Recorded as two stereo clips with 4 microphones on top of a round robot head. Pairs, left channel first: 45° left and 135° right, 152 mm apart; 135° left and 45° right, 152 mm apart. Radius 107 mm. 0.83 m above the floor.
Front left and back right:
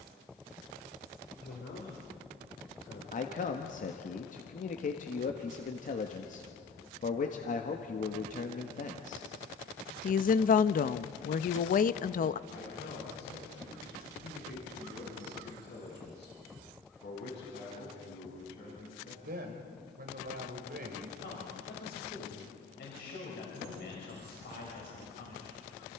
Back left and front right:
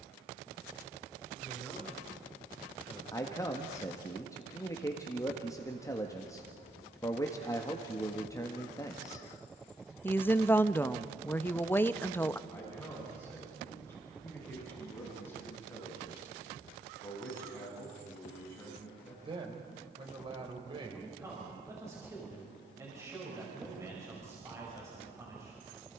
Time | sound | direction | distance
1.4 | a man speaking | 55° left | 4 m
3.1 | a man speaking | 70° left | 1.5 m
10.0 | a woman speaking | 60° left | 0.8 m
12.5 | a man speaking | 60° left | 7 m
19.2 | a man speaking | 105° right | 3.5 m
21.2 | a man speaking | 25° left | 5.5 m